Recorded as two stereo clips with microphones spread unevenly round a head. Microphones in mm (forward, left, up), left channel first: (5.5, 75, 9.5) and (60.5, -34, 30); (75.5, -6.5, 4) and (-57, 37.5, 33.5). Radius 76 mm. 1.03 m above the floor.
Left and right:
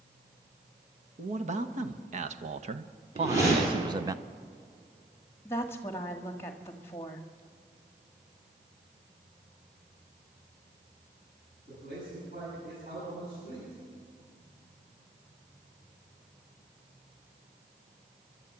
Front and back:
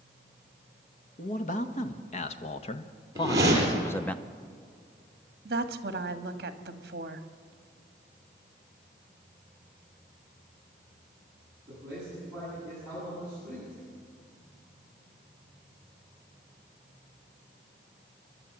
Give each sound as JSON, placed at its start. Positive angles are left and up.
{"t": 1.2, "sound": "a man speaking", "azimuth_deg": -40, "distance_m": 1.8}
{"t": 3.1, "sound": "a whoosh", "azimuth_deg": -130, "distance_m": 4.0}
{"t": 5.5, "sound": "a woman speaking", "azimuth_deg": -170, "distance_m": 1.5}
{"t": 11.7, "sound": "a man speaking", "azimuth_deg": -115, "distance_m": 9.5}